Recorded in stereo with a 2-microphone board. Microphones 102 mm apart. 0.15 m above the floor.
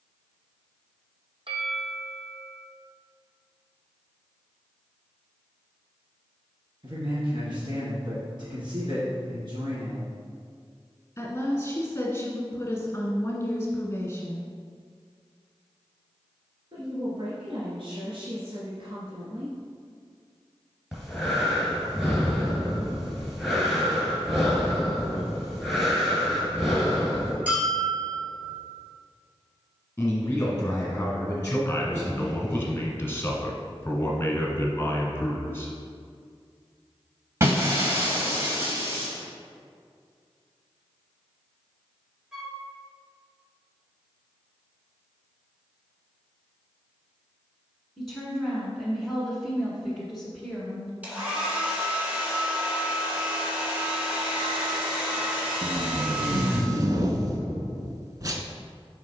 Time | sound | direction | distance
1.5 | a bell | 60° right (ahead or behind) | 1.4 m
6.8 | a man speaking | 50° right (ahead or behind) | 2 m
11.2 | a woman speaking | 25° left (ahead or behind) | 1.5 m
16.7 | a woman speaking | 55° right (ahead or behind) | 1.8 m
20.9 | breathing | centre (ahead or behind) | 1.8 m
27.5 | a bell | 15° right (ahead or behind) | 2 m
30.0 | a man speaking | 15° left (ahead or behind) | 1.5 m
31.7 | a man speaking | 25° left (ahead or behind) | 1.2 m
37.4 | breaking glass | 30° right (ahead or behind) | 2 m
42.3 | a flute | 5° right (ahead or behind) | 1.4 m
48.0 | a woman speaking | centre (ahead or behind) | 1.5 m
51.0 | a hair dryer | 15° right (ahead or behind) | 1.7 m
55.6 | tape being pulled | 35° right (ahead or behind) | 0.7 m